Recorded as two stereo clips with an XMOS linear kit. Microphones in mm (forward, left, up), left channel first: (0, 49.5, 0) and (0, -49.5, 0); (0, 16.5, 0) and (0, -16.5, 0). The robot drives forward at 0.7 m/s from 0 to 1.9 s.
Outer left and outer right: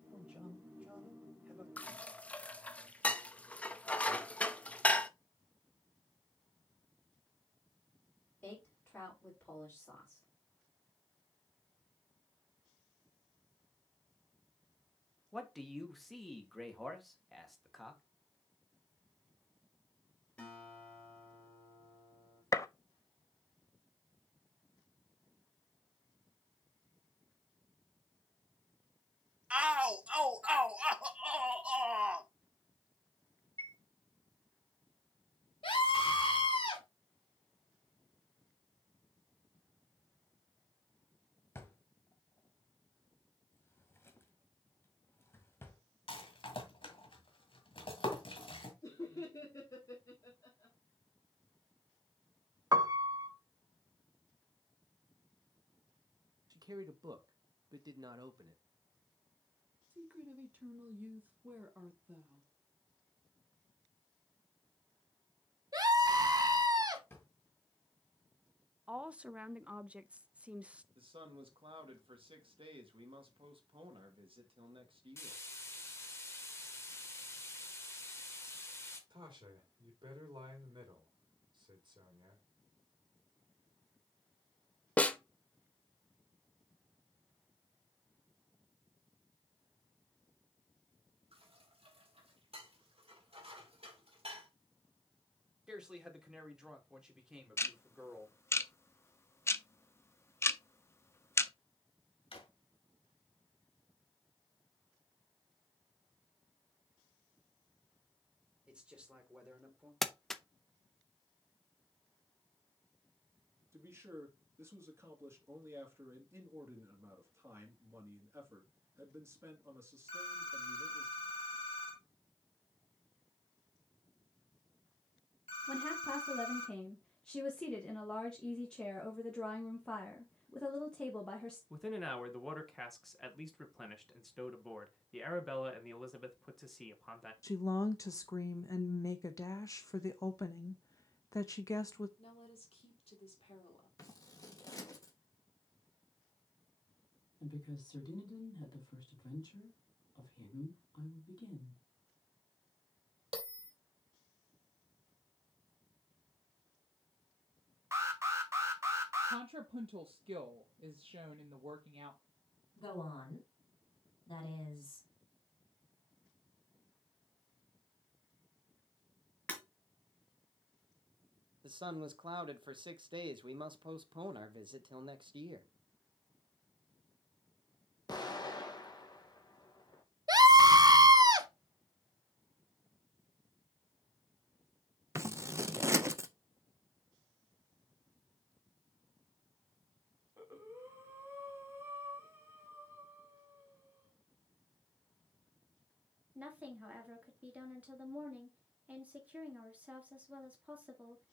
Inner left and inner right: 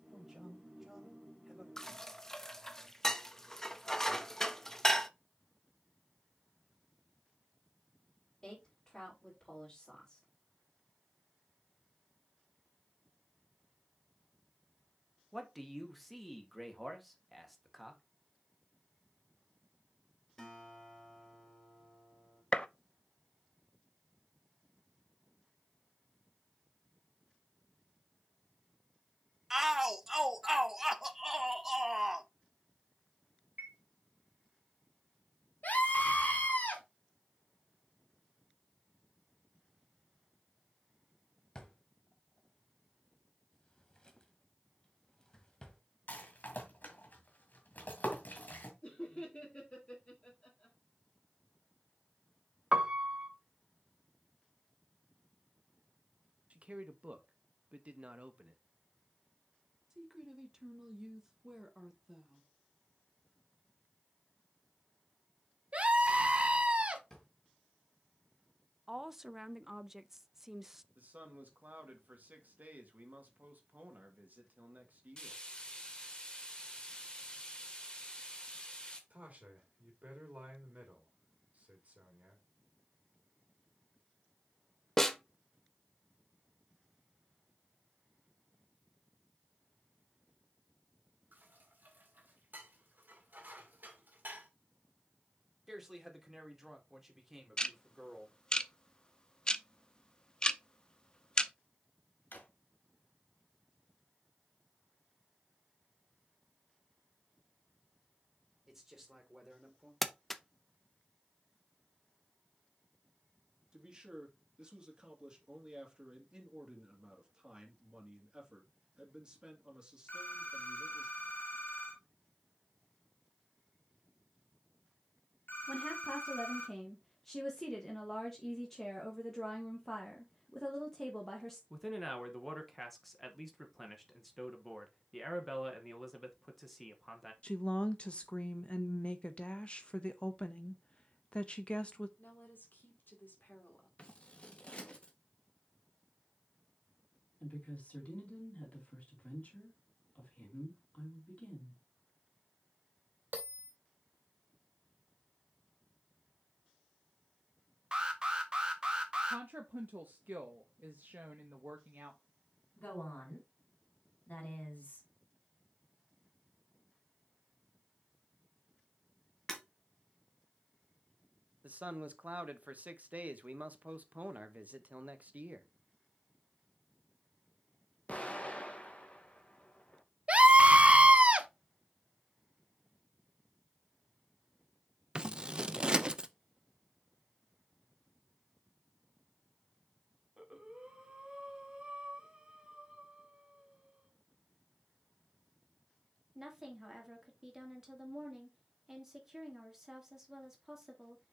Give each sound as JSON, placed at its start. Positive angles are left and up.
{"t": 0.1, "sound": "a man speaking", "side_deg": -10, "distance_m": 4.5}
{"t": 1.8, "sound": "dishes clattering", "side_deg": 15, "distance_m": 0.5}
{"t": 8.4, "sound": "a woman speaking", "side_deg": 15, "distance_m": 4.0}
{"t": 15.3, "sound": "a man speaking", "side_deg": 0, "distance_m": 1.4}
{"t": 20.4, "sound": "a guitar", "side_deg": 15, "distance_m": 4.0}
{"t": 22.5, "sound": "a gunshot", "side_deg": 30, "distance_m": 0.5}
{"t": 29.5, "sound": "a shout", "side_deg": -10, "distance_m": 0.7}
{"t": 33.6, "sound": "a chime", "side_deg": -60, "distance_m": 1.3}
{"t": 35.6, "sound": "a scream", "side_deg": 65, "distance_m": 2.0}
{"t": 41.5, "sound": "a drawer", "side_deg": 25, "distance_m": 1.5}
{"t": 46.1, "sound": "a rattle", "side_deg": 65, "distance_m": 1.8}
{"t": 48.8, "sound": "laughter", "side_deg": 35, "distance_m": 1.7}
{"t": 52.7, "sound": "a piano", "side_deg": -35, "distance_m": 0.7}
{"t": 56.5, "sound": "a man speaking", "side_deg": -40, "distance_m": 0.9}
{"t": 59.9, "sound": "a woman speaking", "side_deg": -15, "distance_m": 1.4}
{"t": 65.7, "sound": "a scream", "side_deg": -40, "distance_m": 1.3}
{"t": 67.1, "sound": "a drawer", "side_deg": 20, "distance_m": 4.0}
{"t": 68.9, "sound": "a woman speaking", "side_deg": -10, "distance_m": 0.5}
{"t": 71.0, "sound": "a man speaking", "side_deg": -65, "distance_m": 1.7}
{"t": 75.2, "sound": "frying", "side_deg": 30, "distance_m": 1.7}
{"t": 79.1, "sound": "a man speaking", "side_deg": -50, "distance_m": 2.0}
{"t": 85.0, "sound": "a snare drum", "side_deg": 15, "distance_m": 0.8}
{"t": 91.3, "sound": "dishes clattering", "side_deg": -75, "distance_m": 2.0}
{"t": 95.7, "sound": "a man speaking", "side_deg": -5, "distance_m": 2.0}
{"t": 97.6, "sound": "ticking", "side_deg": 25, "distance_m": 0.6}
{"t": 102.3, "sound": "a drawer", "side_deg": 75, "distance_m": 1.8}
{"t": 108.7, "sound": "a man speaking", "side_deg": -10, "distance_m": 2.5}
{"t": 110.0, "sound": "crumpling", "side_deg": 5, "distance_m": 0.6}
{"t": 113.7, "sound": "a man speaking", "side_deg": -25, "distance_m": 2.0}
{"t": 120.1, "sound": "a phone ringing", "side_deg": 75, "distance_m": 2.0}
{"t": 125.7, "sound": "a woman speaking", "side_deg": 10, "distance_m": 1.2}
{"t": 131.7, "sound": "a man speaking", "side_deg": 0, "distance_m": 0.9}
{"t": 137.4, "sound": "a woman speaking", "side_deg": 35, "distance_m": 0.7}
{"t": 142.2, "sound": "a woman speaking", "side_deg": 80, "distance_m": 2.5}
{"t": 144.0, "sound": "scissors", "side_deg": 35, "distance_m": 1.5}
{"t": 147.4, "sound": "a woman speaking", "side_deg": 45, "distance_m": 2.5}
{"t": 153.3, "sound": "a bell", "side_deg": -85, "distance_m": 2.5}
{"t": 157.9, "sound": "an alarm", "side_deg": -30, "distance_m": 1.3}
{"t": 159.3, "sound": "a woman speaking", "side_deg": -70, "distance_m": 0.8}
{"t": 162.8, "sound": "a woman speaking", "side_deg": 60, "distance_m": 3.5}
{"t": 169.5, "sound": "breaking glass", "side_deg": 15, "distance_m": 4.5}
{"t": 171.6, "sound": "a man speaking", "side_deg": -55, "distance_m": 0.9}
{"t": 178.1, "sound": "an explosion", "side_deg": 45, "distance_m": 1.1}
{"t": 180.3, "sound": "a scream", "side_deg": -40, "distance_m": 0.7}
{"t": 185.2, "sound": "scissors", "side_deg": -30, "distance_m": 0.5}
{"t": 190.4, "sound": "breathing", "side_deg": -25, "distance_m": 1.6}
{"t": 196.3, "sound": "a woman speaking", "side_deg": -15, "distance_m": 2.5}